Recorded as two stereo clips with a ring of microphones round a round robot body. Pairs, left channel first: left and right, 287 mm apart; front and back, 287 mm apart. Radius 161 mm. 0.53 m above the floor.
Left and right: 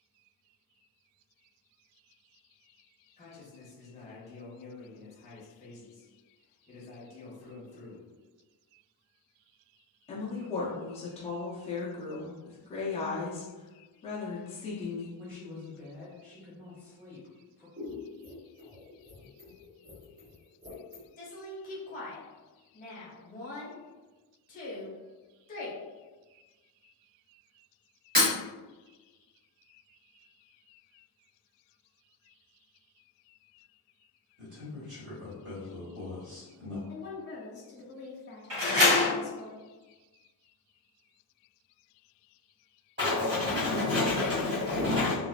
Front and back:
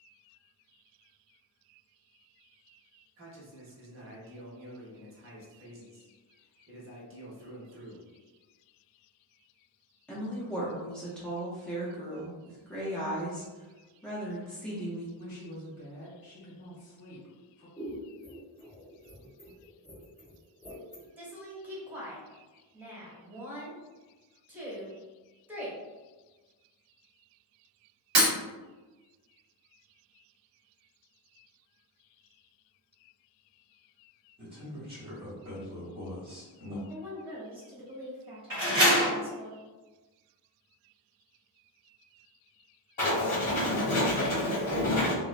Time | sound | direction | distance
3.2 | a man speaking | 150° left | 0.9 m
10.1 | a woman speaking | 80° left | 0.7 m
15.2 | a woman speaking | 15° right | 1.3 m
17.8 | scissors | 85° right | 1.4 m
21.2 | a woman speaking | 100° left | 1.1 m
28.1 | breaking glass | 155° right | 0.9 m
34.4 | a man speaking | 110° right | 1.4 m
36.9 | a woman speaking | 115° left | 1.0 m
38.5 | a door slam | 100° right | 1.5 m
43.0 | writing | 55° right | 1.7 m